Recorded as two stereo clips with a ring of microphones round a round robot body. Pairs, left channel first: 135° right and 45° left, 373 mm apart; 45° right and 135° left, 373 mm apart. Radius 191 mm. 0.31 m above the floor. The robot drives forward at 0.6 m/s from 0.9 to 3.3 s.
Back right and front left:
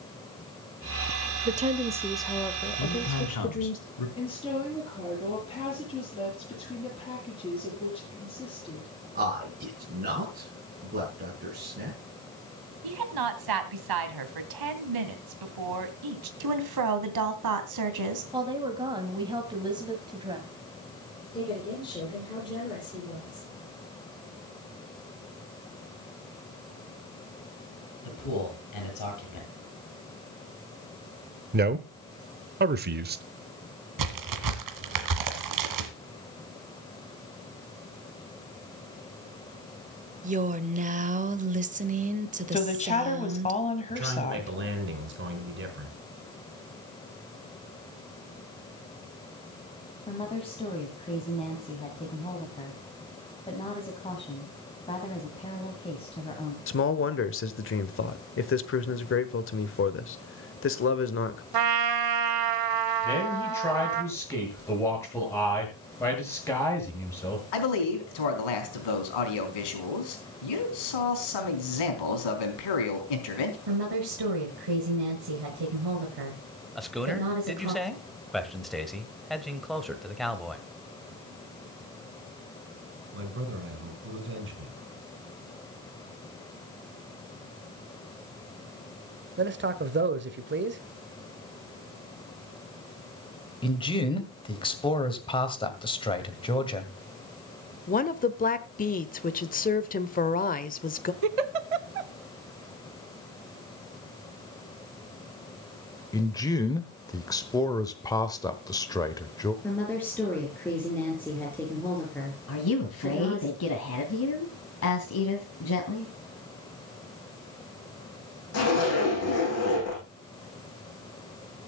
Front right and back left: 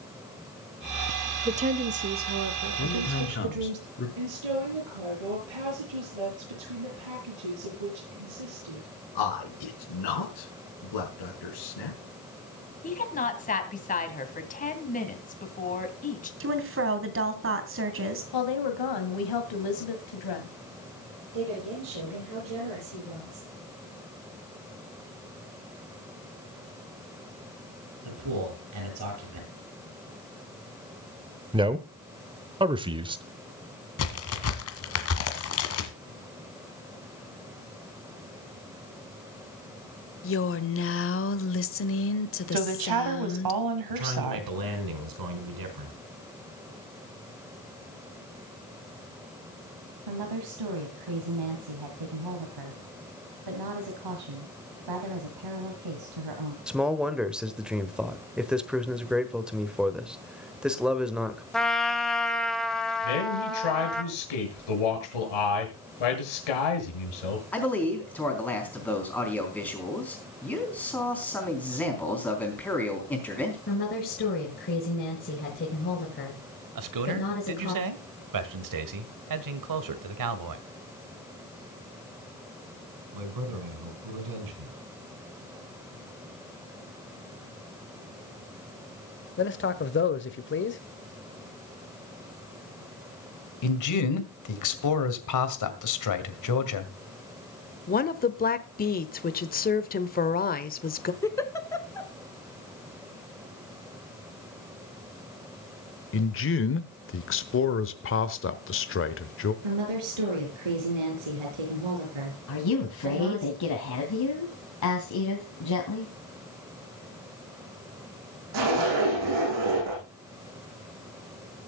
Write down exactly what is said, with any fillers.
The tendencies, however, against which the dreams in stowing the cargo or passages left between the packages of which it consisted. I did not, Black Doctor snapped. He had not sat beside her for ten minutes before each. To and fro the dull thought surges. While they were gone, we helped Elizabeth to drown. David again showed him how generous he was. The pool and its occupant. No, I refused. You're now listening to the sound. So the chatter was all on her side. Trying to make the landing was going to be different. Another story of Crazy Nancy had taken hold of her, but not as a caution, rather as a parallel case to her own. Small wonder, says the dream thought, if this person is grateful to me for this. This love is not... Then he tried to escape the watchful eye by disguising himself. I believe, toward the last of those audio visuals, you saw some examples of Imperial intervention. Another story of Crazy Nancy had taken hold of her. A schooner, did you say? Questioned Stacy, edging closer to the cowboy. My brother-in-law was mentioned. Let us talk of those, if you please. In June, the explorers passed up the Strait of Georgia. One of the black beads which had served him for eyes was gone. In June, the explorers passed up the Strait of Georgia. Another story of Crazy Nancy had taken hold of her. Are you afraid they'd get ahead of you? Asked Edith gently.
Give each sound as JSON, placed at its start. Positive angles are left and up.
{"t": 1.4, "sound": "a woman speaking", "azimuth_deg": 75, "distance_m": 0.9}
{"t": 2.8, "sound": "a man speaking", "azimuth_deg": -100, "distance_m": 3.5}
{"t": 4.2, "sound": "a woman speaking", "azimuth_deg": 150, "distance_m": 8.5}
{"t": 9.2, "sound": "a man speaking", "azimuth_deg": -25, "distance_m": 4.5}
{"t": 12.8, "sound": "a woman speaking", "azimuth_deg": 25, "distance_m": 2.5}
{"t": 16.4, "sound": "a woman speaking", "azimuth_deg": 80, "distance_m": 2.5}
{"t": 18.3, "sound": "a woman speaking", "azimuth_deg": -35, "distance_m": 2.0}
{"t": 21.3, "sound": "a woman speaking", "azimuth_deg": 145, "distance_m": 9.5}
{"t": 28.0, "sound": "a man speaking", "azimuth_deg": -175, "distance_m": 9.0}
{"t": 31.5, "sound": "a man speaking", "azimuth_deg": 70, "distance_m": 1.0}
{"t": 34.0, "sound": "a crack", "azimuth_deg": 5, "distance_m": 1.6}
{"t": 40.2, "sound": "a woman speaking", "azimuth_deg": -15, "distance_m": 1.2}
{"t": 42.5, "sound": "a woman speaking", "azimuth_deg": 155, "distance_m": 2.5}
{"t": 43.9, "sound": "a man speaking", "azimuth_deg": 105, "distance_m": 4.0}
{"t": 50.1, "sound": "a woman speaking", "azimuth_deg": 150, "distance_m": 2.5}
{"t": 56.7, "sound": "a man speaking", "azimuth_deg": -140, "distance_m": 1.2}
{"t": 61.5, "sound": "a trumpet", "azimuth_deg": 45, "distance_m": 1.4}
{"t": 63.0, "sound": "a man speaking", "azimuth_deg": -50, "distance_m": 6.5}
{"t": 67.5, "sound": "a man speaking", "azimuth_deg": -130, "distance_m": 4.0}
{"t": 73.7, "sound": "a woman speaking", "azimuth_deg": 15, "distance_m": 5.5}
{"t": 76.8, "sound": "a man speaking", "azimuth_deg": 135, "distance_m": 1.6}
{"t": 83.1, "sound": "a man speaking", "azimuth_deg": 105, "distance_m": 4.0}
{"t": 89.4, "sound": "a man speaking", "azimuth_deg": 0, "distance_m": 1.2}
{"t": 93.6, "sound": "a man speaking", "azimuth_deg": -60, "distance_m": 2.0}
{"t": 97.9, "sound": "a woman speaking", "azimuth_deg": -90, "distance_m": 1.0}
{"t": 101.2, "sound": "a giggle", "azimuth_deg": 40, "distance_m": 0.7}
{"t": 106.1, "sound": "a man speaking", "azimuth_deg": -60, "distance_m": 1.0}
{"t": 109.6, "sound": "a woman speaking", "azimuth_deg": 140, "distance_m": 9.0}
{"t": 112.5, "sound": "a woman speaking", "azimuth_deg": -85, "distance_m": 2.5}
{"t": 118.5, "sound": "a zipper", "azimuth_deg": 175, "distance_m": 9.5}